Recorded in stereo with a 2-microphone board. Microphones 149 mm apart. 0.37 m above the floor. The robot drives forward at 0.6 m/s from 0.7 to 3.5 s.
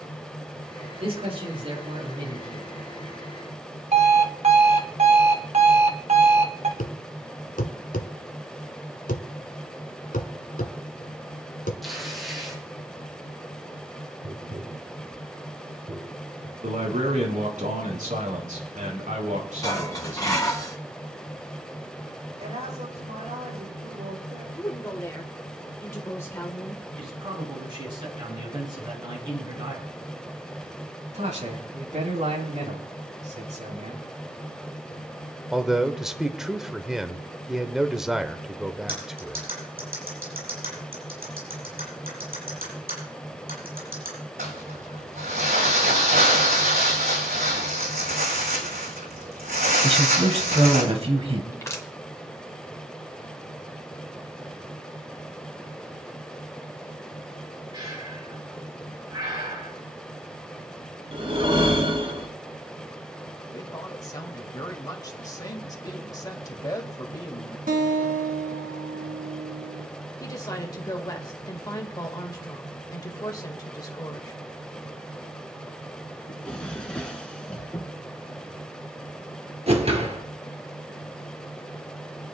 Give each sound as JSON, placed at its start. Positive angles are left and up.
{"t": 1.0, "sound": "a man speaking", "side_deg": -40, "distance_m": 4.5}
{"t": 3.9, "sound": "an alarm clock", "side_deg": -50, "distance_m": 1.2}
{"t": 6.8, "sound": "a thud", "side_deg": 70, "distance_m": 1.2}
{"t": 11.8, "sound": "tearing paper", "side_deg": 0, "distance_m": 3.5}
{"t": 14.2, "sound": "tapping", "side_deg": -50, "distance_m": 1.9}
{"t": 16.6, "sound": "a man speaking", "side_deg": -60, "distance_m": 3.5}
{"t": 19.6, "sound": "dishes clattering", "side_deg": 25, "distance_m": 2.0}
{"t": 22.4, "sound": "a woman speaking", "side_deg": -50, "distance_m": 8.0}
{"t": 24.5, "sound": "a woman speaking", "side_deg": 15, "distance_m": 1.2}
{"t": 27.0, "sound": "a man speaking", "side_deg": -35, "distance_m": 6.5}
{"t": 31.1, "sound": "a man speaking", "side_deg": -50, "distance_m": 3.5}
{"t": 35.5, "sound": "a man speaking", "side_deg": -5, "distance_m": 0.9}
{"t": 38.9, "sound": "cutlery clinking", "side_deg": -85, "distance_m": 9.5}
{"t": 44.4, "sound": "crumpling", "side_deg": -80, "distance_m": 6.0}
{"t": 49.8, "sound": "a man speaking", "side_deg": -45, "distance_m": 1.6}
{"t": 51.5, "sound": "crushing", "side_deg": 20, "distance_m": 1.7}
{"t": 57.7, "sound": "breathing", "side_deg": -30, "distance_m": 9.0}
{"t": 61.1, "sound": "a whoosh", "side_deg": -35, "distance_m": 1.8}
{"t": 63.5, "sound": "a woman speaking", "side_deg": 25, "distance_m": 1.7}
{"t": 67.7, "sound": "a guitar", "side_deg": -65, "distance_m": 2.0}
{"t": 70.2, "sound": "a woman speaking", "side_deg": 25, "distance_m": 1.5}
{"t": 76.3, "sound": "a drawer", "side_deg": 10, "distance_m": 1.7}
{"t": 79.7, "sound": "a whoosh", "side_deg": -45, "distance_m": 2.0}